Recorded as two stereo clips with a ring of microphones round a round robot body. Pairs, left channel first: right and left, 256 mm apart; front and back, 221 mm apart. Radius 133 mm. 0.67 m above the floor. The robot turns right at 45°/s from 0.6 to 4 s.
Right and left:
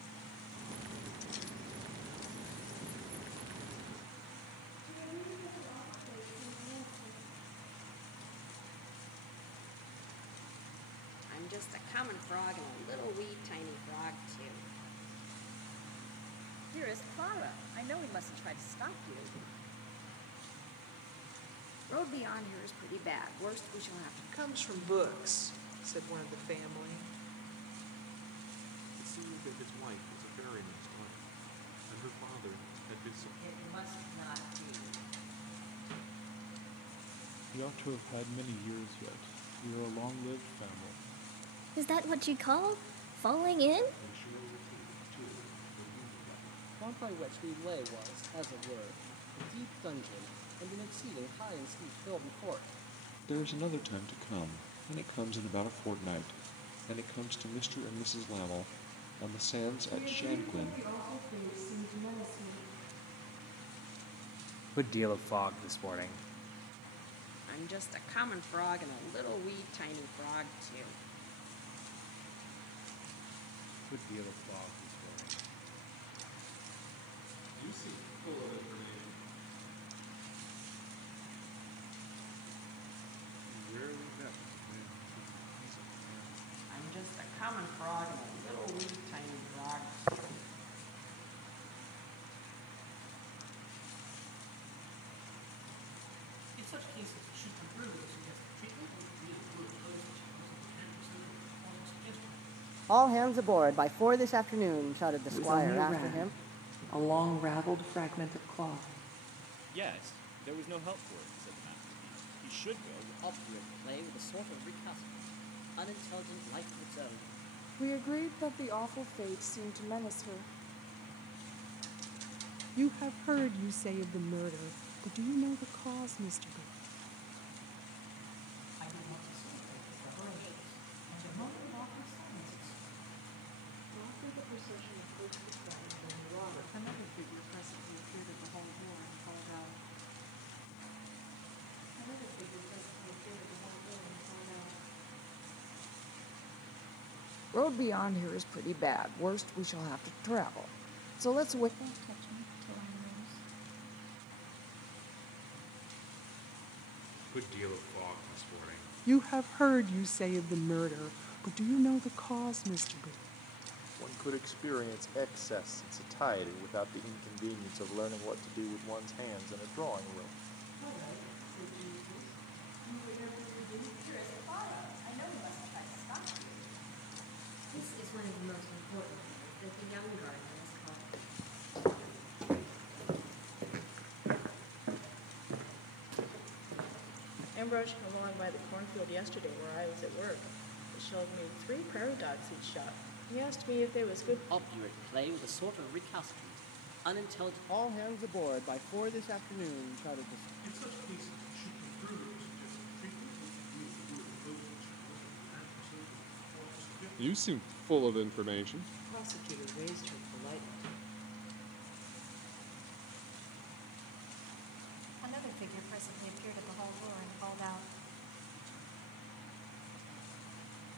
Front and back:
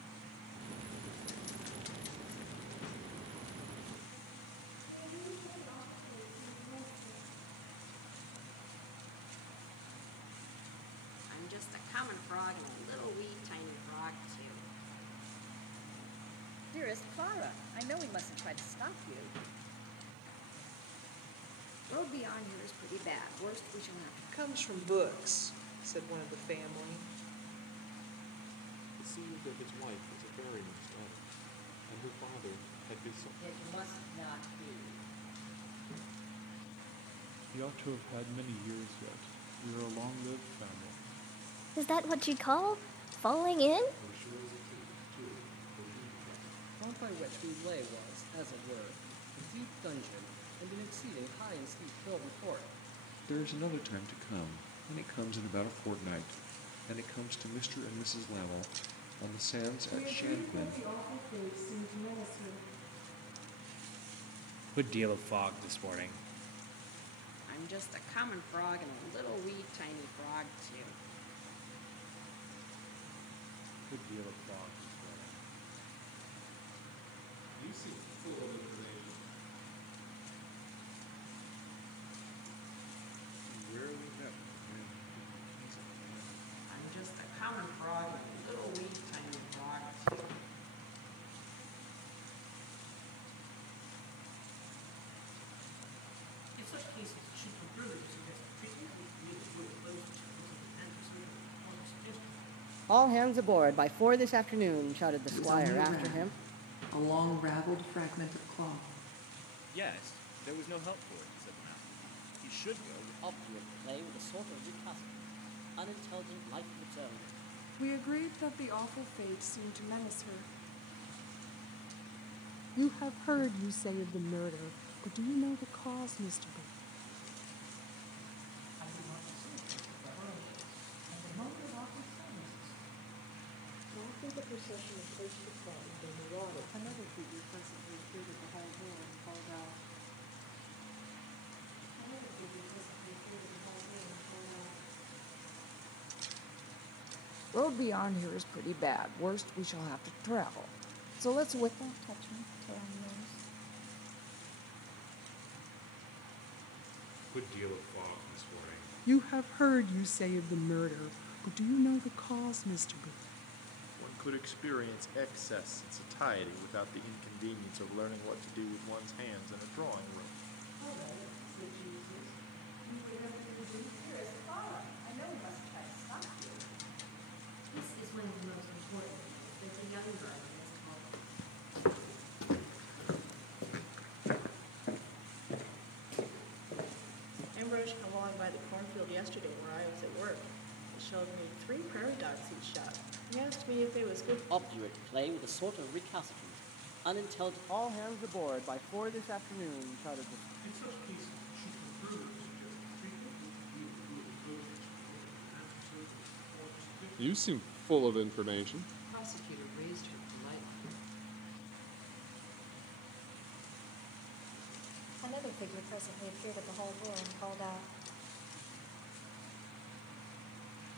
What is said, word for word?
I'm just a common frog and a little wee tiny frog too. Dearest Clara, I know we mustn't try to stop you. Road beyond here is pretty bad. Worst we shall have to... Comes from books, said one of the family. It seemed that his wife was a ferryman's daughter, and her father had been so... It must not be. He ought to have had many years yet. We are a long-lived family. Is that what you call falling in? Not by which we lay was, as it were, a deep dungeon, and an exceeding high and steep hill before it. There is another time to come, and it comes in about a fortnight, and it comes to Mister and Missus Lamel on the sands at Shanklin. Good deal of fog this morning. I'm just a common frog and a little wee tiny frog too. Good deal of fog this morning. You seem full of information. You rarely met a man who he's a man. I'm just a common frog and a little wee tiny frog too. In such cases, should the brewery suggest the treatment would be able to oppose the All hands aboard by four this afternoon, shouted the squire after him. A long, raveled fragment of cloth. Yes, there was no help for it, said the master. He should go. Obvious play with a sort of recustom, unintelligent life of its own. We agreed that the awful fate seemed to menace her. You have heard you say of the murder, but do you know the cause, Mister Gould? I did not see the preparations, and the number of opportunities. After the procession approached the spot of the marauder, another figure presently appeared at the hall door and called out. Another figure presently appeared at the hall door and called out. Road beyond here is pretty bad. Worst, we shall have to travel. So let's wait. Don't touch me till I'm yours. Good deal of fog this morning. You have heard you say of the murder, but do you know the cause, Mister Gould? One could experience excess and satiety without the inconvenience of learning what to do with one's hands in a drawing room. All right, said Jesus. You wait up what you do. Here is the father. I know we must try to stop you. This is one of the most important things that the young gardener is called. Ambrose came along by the cornfield yesterday where I was at work. He showed me three prairie dogs he'd shot. He asked me if they was good. Obdurate clay with a sort of recalcitrant, unintelligent. All hands aboard by four this afternoon, shouted the. In such cases, should the brewery suggest treatment? You seem full of information. The prosecutor raised her politely. Another figure presently appeared at the hall door and called out.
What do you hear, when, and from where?
4.9 s a woman speaking: 20° right, 9.5 m
11.3 s a woman speaking: 35° right, 1.6 m
16.7 s a woman speaking: 135° left, 1.3 m
21.9 s a woman speaking: 45° right, 1.4 m
24.3 s a woman speaking: 135° left, 1.9 m
29.0 s a man speaking: 55° left, 1.8 m
33.4 s a woman speaking: 60° left, 5 m
37.5 s a man speaking: 140° right, 1.1 m
41.8 s a woman speaking: 80° left, 0.7 m
44.0 s a man speaking: 125° right, 3.5 m
46.8 s a man speaking: 155° left, 1.3 m
53.3 s a man speaking: 35° right, 1.3 m
59.9 s a woman speaking: 35° left, 6.5 m
64.8 s a man speaking: 160° right, 1.0 m
67.5 s a woman speaking: 45° right, 1.0 m
73.9 s a man speaking: 125° right, 0.8 m
77.6 s a man speaking: 55° right, 6.5 m
83.5 s a man speaking: 40° left, 2 m
86.7 s a woman speaking: 5° left, 4 m
90.1 s tapping: 170° left, 1.8 m
96.6 s a man speaking: 25° left, 7.5 m
102.9 s a man speaking: 160° left, 0.6 m
105.3 s a woman speaking: 10° right, 1.9 m
109.7 s a man speaking: 35° left, 0.7 m
113.2 s a man speaking: 130° right, 1.2 m
117.8 s a woman speaking: 15° right, 1.0 m
122.8 s a woman speaking: 55° left, 0.5 m
128.8 s a man speaking: 105° right, 4.5 m
133.9 s a woman speaking: 65° left, 2.5 m
136.7 s a woman speaking: 80° right, 1.8 m
142.0 s a woman speaking: 30° right, 9.5 m
147.5 s a woman speaking: 40° right, 0.6 m
151.8 s a woman speaking: 60° left, 1.5 m
157.3 s a man speaking: 45° right, 2.5 m
159.1 s a woman speaking: 5° right, 0.7 m
164.0 s a man speaking: 15° right, 0.9 m
170.8 s a woman speaking: 30° right, 8 m
174.0 s a woman speaking: 75° right, 6.5 m
177.7 s a woman speaking: 45° right, 7.5 m
181.1 s footsteps: 40° right, 1.1 m; by 187.4 s 60° left, 3 m
187.6 s a woman speaking: 135° right, 2 m
194.5 s a man speaking: 120° left, 1.4 m
197.7 s a man speaking: 75° right, 0.6 m
200.6 s a man speaking: 45° right, 7 m
207.2 s a man speaking: 135° left, 0.5 m
209.1 s a woman speaking: 30° right, 2.5 m
215.2 s a woman speaking: 70° left, 4 m